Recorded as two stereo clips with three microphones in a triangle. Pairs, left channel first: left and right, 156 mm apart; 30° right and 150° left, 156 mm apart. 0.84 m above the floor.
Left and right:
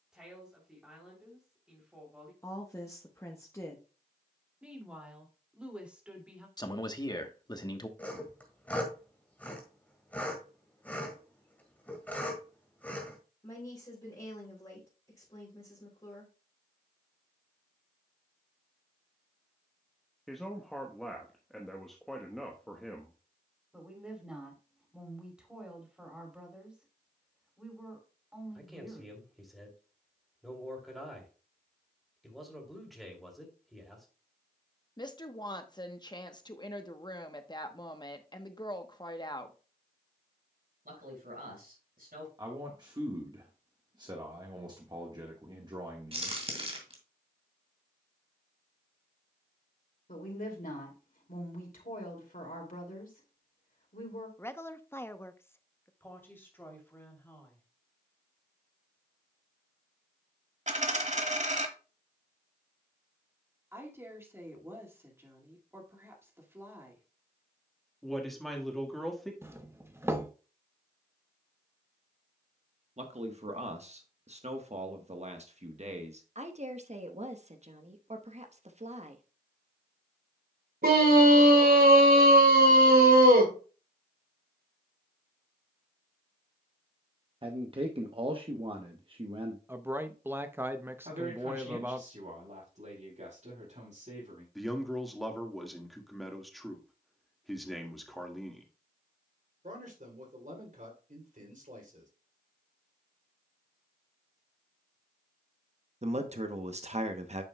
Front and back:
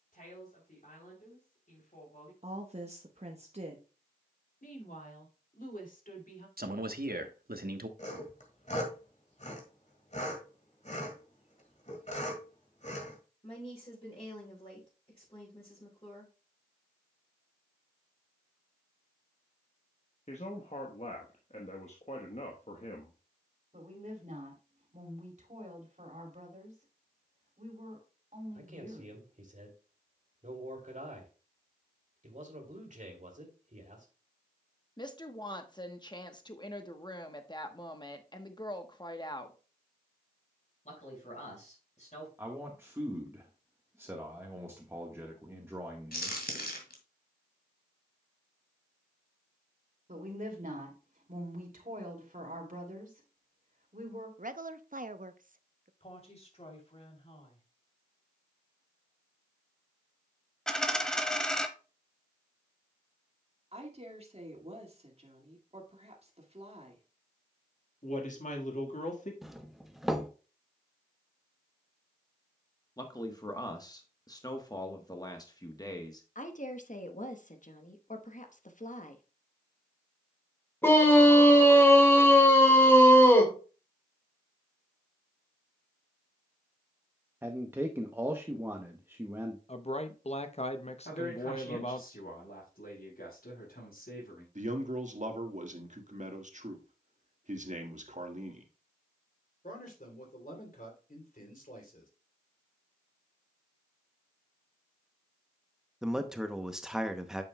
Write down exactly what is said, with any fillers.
Tales of the Islanders in four volumes. All this the prince did. Meanwhile, Lewis stood behind. Someone was here, listening to... My niece has been ailing of late, explained Missus McClure. His own heart laughed, and that was quite enough for him. But we lived not when we toiled for our brothers. We were only I can't weary. see him, he said. No more could I. It wasn't a blue jay, was it? He asked. Mister Watson chanced to enter the room at that moment, and the girl cried out. Luckily for us, the snow... I want food, said I, almost apologetically, and drawing near. But we lived not when we toiled for our brothers. We were regular fireworks. The party strife ran high. I dare say it was, said Johnny, or perhaps the fly. What is my little girl thinking? Luckily for us, the snowfall of the last few days... I dare say it was, said Johnny, or perhaps the fly. Having taken all she wanted, she ran... A bright, black-eyed Mexican boy of about... How very you are, laughed Lady Augusta, her tone savoring. The young girl's lover was in Cucumetto's troop. His name was Carlini. Garnish them with a lemon cut in thin slices. The mud turtle was tired of having...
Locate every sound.
0.1 s a woman speaking: 5° right, 2.5 m
2.4 s a woman speaking: 150° left, 0.9 m
4.6 s a woman speaking: 5° right, 2 m
6.6 s a man speaking: 150° left, 1.0 m
8.0 s sawing: 10° left, 1.9 m
13.4 s a woman speaking: 25° left, 4 m
20.3 s a man speaking: straight ahead, 1.0 m
23.7 s a woman speaking: 175° right, 2.5 m
28.6 s a man speaking: straight behind, 2.5 m
35.0 s a woman speaking: 30° left, 1.0 m
40.9 s a man speaking: 70° right, 5 m
42.4 s a man speaking: 140° right, 1.2 m
46.1 s a crack: 40° right, 2 m
50.1 s a woman speaking: 120° left, 2.5 m
54.4 s a woman speaking: 160° left, 0.7 m
56.0 s a woman speaking: 15° left, 2.5 m
60.7 s a dropped coin: 115° right, 1.0 m
63.7 s a woman speaking: 165° right, 1.9 m
68.0 s a woman speaking: straight ahead, 1.5 m
69.4 s a doorbell: 125° right, 0.8 m
73.0 s a man speaking: 85° right, 1.0 m
76.3 s a woman speaking: 55° right, 1.0 m
80.8 s a scream: 105° right, 2.5 m
87.4 s a man speaking: 135° right, 0.8 m
89.7 s a man speaking: 20° right, 0.7 m
91.0 s a man speaking: 50° right, 6 m
94.5 s a man speaking: straight behind, 1.5 m
99.6 s a man speaking: 60° right, 3 m
106.0 s a man speaking: 125° right, 0.8 m